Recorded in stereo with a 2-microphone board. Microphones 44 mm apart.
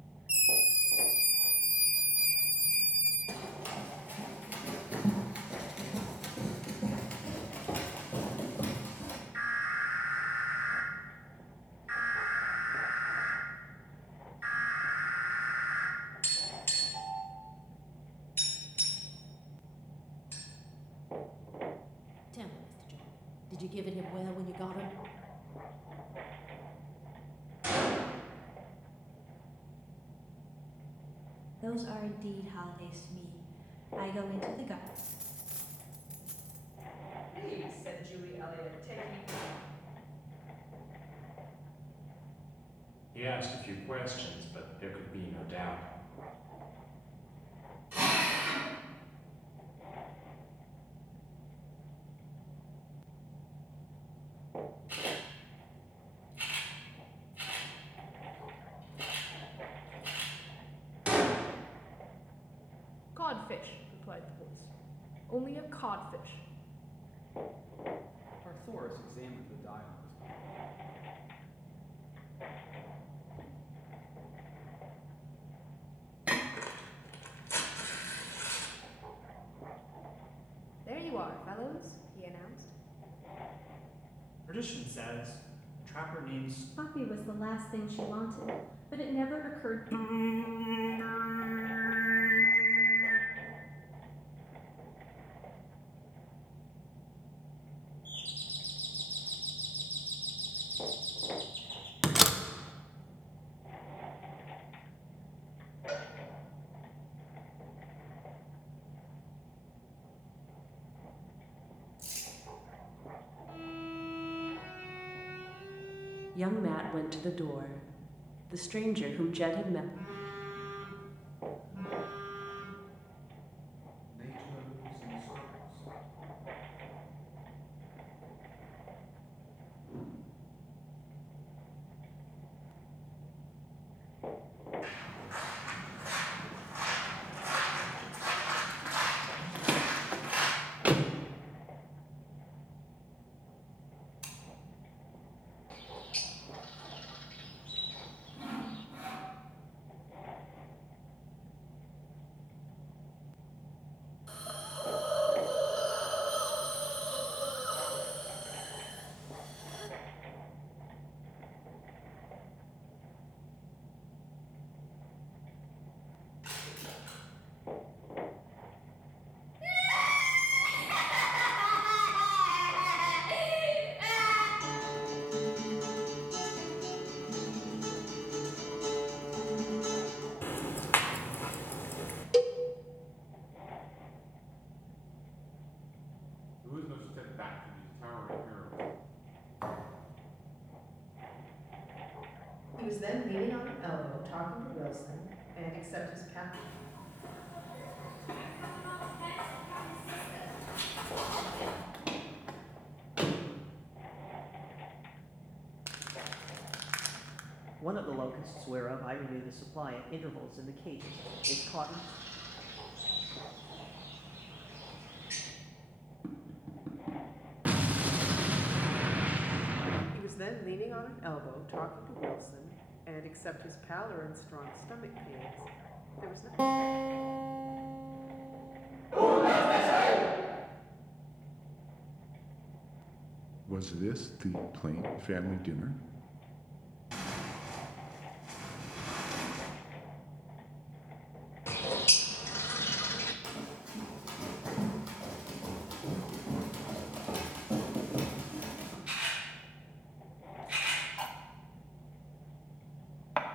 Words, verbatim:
Tell me, Mister John, did you give it him well when you got him? Those are indeed holidays to me. I go into the garden. Please, said Julie Elliott, taking... He asked a few questions, but there could be no doubt. Codfish, replied the voice. Only a codfish. Arthurus examined the diamond. There you are, fellows, he announced. Tradition says a trapper needs... Coffee was the last thing she wanted, but it never occurred to Young Matt went to the door. The stranger whom Jed had met. He was then leaning on an elbow, talking to Wilson, and except his captain. One of the locusts whereof I renew the supply at intervals in the cages is caught in... He was then leaning on an elbow, talking to Wilson, and except his pallor and strong stomach pains, there was nothing. Was this the plain family dinner?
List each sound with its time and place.
0.3 s a scream: 30° right (ahead or behind), 1.6 m; by 3.2 s 20° left (ahead or behind), 2.5 m
3.3 s running footsteps: 55° right (ahead or behind), 3 m; by 9.2 s 45° left (ahead or behind), 3.5 m
9.3 s an alarm: 55° right (ahead or behind), 3.5 m
16.2 s tapping: 50° left (ahead or behind), 3.5 m
22.3 s a woman speaking: 10° left (ahead or behind), 1.0 m
27.6 s a gunshot: 50° right (ahead or behind), 4 m
31.6 s a woman speaking: 65° right (ahead or behind), 1.6 m
34.9 s a dropped coin: 15° right (ahead or behind), 1.1 m
37.3 s a woman speaking: 65° right (ahead or behind), 5 m
39.3 s a gunshot: 5° right (ahead or behind), 3 m
43.1 s a man speaking: 40° left (ahead or behind), 2 m
47.9 s a drill: 50° right (ahead or behind), 4 m
54.9 s a camera shutter: 45° right (ahead or behind), 2.5 m
61.1 s a gunshot: 30° right (ahead or behind), 1.3 m
63.2 s a woman speaking: 50° left (ahead or behind), 0.8 m
68.5 s a man speaking: 35° left (ahead or behind), 1.0 m
73.3 s knocking: 30° right (ahead or behind), 0.9 m
76.5 s tearing paper: 75° left (ahead or behind), 1.1 m
80.9 s a woman speaking: 45° left (ahead or behind), 1.0 m
84.5 s a man speaking: 25° left (ahead or behind), 2 m
86.8 s a woman speaking: 45° left (ahead or behind), 0.8 m
89.9 s singing: 60° left (ahead or behind), 0.7 m
98.0 s a doorbell: 45° left (ahead or behind), 1.1 m
102.0 s a door slam: 5° right (ahead or behind), 0.5 m
105.9 s a cowbell: 20° right (ahead or behind), 2 m
112.0 s crumpling: 60° right (ahead or behind), 5 m
113.5 s a violin: 50° right (ahead or behind), 1.7 m
116.3 s a woman speaking: 15° right (ahead or behind), 1.1 m
119.9 s a phone buzzing: 80° right, 3 m
124.1 s a man speaking: 15° right (ahead or behind), 1.8 m
129.8 s a whoosh: 55° right (ahead or behind), 3.5 m
134.8 s footsteps: 55° right (ahead or behind), 5 m; by 140.6 s 35° right (ahead or behind), 2 m
139.6 s a door slam: 35° right (ahead or behind), 0.7 m
144.2 s scissors: 25° right (ahead or behind), 2 m
145.7 s a bird: 30° left (ahead or behind), 0.7 m
148.4 s sawing: 45° right (ahead or behind), 2.0 m
154.3 s a hiss: 10° left (ahead or behind), 0.8 m
166.4 s crushing: 50° right (ahead or behind), 5.5 m
169.6 s crying: 35° right (ahead or behind), 3 m
174.6 s a guitar: 45° right (ahead or behind), 5 m
180.4 s ticking: 55° left (ahead or behind), 0.7 m
182.3 s a cowbell: 5° right (ahead or behind), 0.5 m
186.6 s a man speaking: 60° right (ahead or behind), 1.7 m
189.6 s a thud: 15° right (ahead or behind), 1.6 m
192.8 s a woman speaking: 65° right (ahead or behind), 3.5 m
196.5 s a zipper: 50° left (ahead or behind), 1.6 m
201.9 s a door slam: 30° right (ahead or behind), 1.0 m
205.9 s crumpling: 65° right (ahead or behind), 0.6 m
207.8 s a man speaking: 30° right (ahead or behind), 0.6 m
211.0 s a bird: 80° right, 1.1 m
216.2 s tapping: 40° right (ahead or behind), 0.9 m
217.7 s an explosion: 35° right (ahead or behind), 0.7 m
220.1 s a woman speaking: 50° left (ahead or behind), 0.8 m
226.6 s a guitar: 35° right (ahead or behind), 0.7 m
229.1 s a shout: 45° right (ahead or behind), 4 m
233.7 s a man speaking: 20° right (ahead or behind), 0.5 m
237.1 s tearing paper: 20° right (ahead or behind), 1.8 m
241.7 s a bird: 65° left (ahead or behind), 0.6 m
243.4 s running footsteps: 25° right (ahead or behind), 4 m; by 249.0 s 45° right (ahead or behind), 2 m
249.1 s a camera shutter: 30° right (ahead or behind), 4.5 m
251.2 s cutlery clinking: 20° left (ahead or behind), 0.8 m